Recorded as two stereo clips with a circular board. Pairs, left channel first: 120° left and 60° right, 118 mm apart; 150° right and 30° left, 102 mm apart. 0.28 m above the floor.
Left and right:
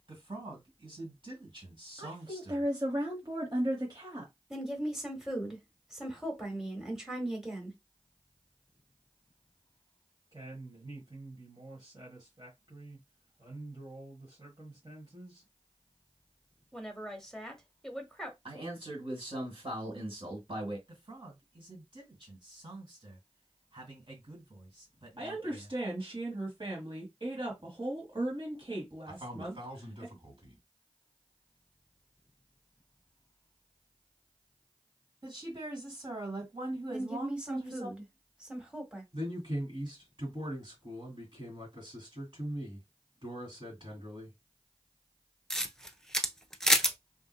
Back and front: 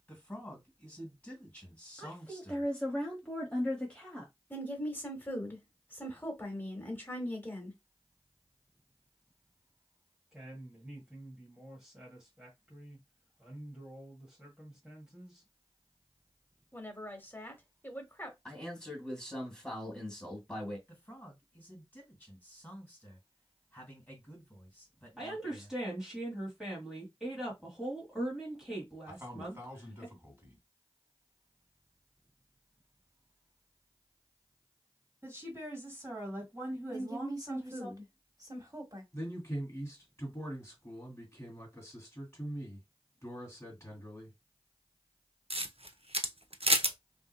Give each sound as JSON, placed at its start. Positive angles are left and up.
{"t": 0.1, "sound": "a man speaking", "azimuth_deg": -75, "distance_m": 2.5}
{"t": 2.0, "sound": "a woman speaking", "azimuth_deg": -80, "distance_m": 1.2}
{"t": 4.5, "sound": "a woman speaking", "azimuth_deg": -140, "distance_m": 1.3}
{"t": 10.3, "sound": "a woman speaking", "azimuth_deg": -50, "distance_m": 1.4}
{"t": 16.7, "sound": "a woman speaking", "azimuth_deg": -165, "distance_m": 0.9}
{"t": 18.4, "sound": "a man speaking", "azimuth_deg": -70, "distance_m": 2.5}
{"t": 20.9, "sound": "a man speaking", "azimuth_deg": -80, "distance_m": 2.5}
{"t": 25.2, "sound": "a woman speaking", "azimuth_deg": -55, "distance_m": 1.7}
{"t": 29.1, "sound": "a man speaking", "azimuth_deg": -35, "distance_m": 2.5}
{"t": 35.2, "sound": "a woman speaking", "azimuth_deg": -30, "distance_m": 2.5}
{"t": 36.9, "sound": "a woman speaking", "azimuth_deg": 15, "distance_m": 1.2}
{"t": 39.1, "sound": "a man speaking", "azimuth_deg": -90, "distance_m": 2.0}
{"t": 45.5, "sound": "a camera shutter", "azimuth_deg": 35, "distance_m": 0.6}